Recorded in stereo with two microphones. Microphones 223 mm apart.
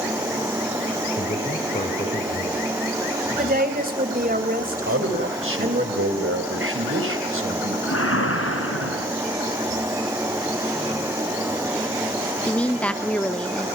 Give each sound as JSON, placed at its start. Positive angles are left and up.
{"t": 1.2, "sound": "a man speaking", "side_deg": 25, "distance_m": 2.5}
{"t": 3.4, "sound": "a woman speaking", "side_deg": -40, "distance_m": 2.5}
{"t": 4.9, "sound": "a man speaking", "side_deg": -70, "distance_m": 3.5}
{"t": 7.9, "sound": "a whoosh", "side_deg": 85, "distance_m": 1.9}
{"t": 12.5, "sound": "a woman speaking", "side_deg": 5, "distance_m": 0.8}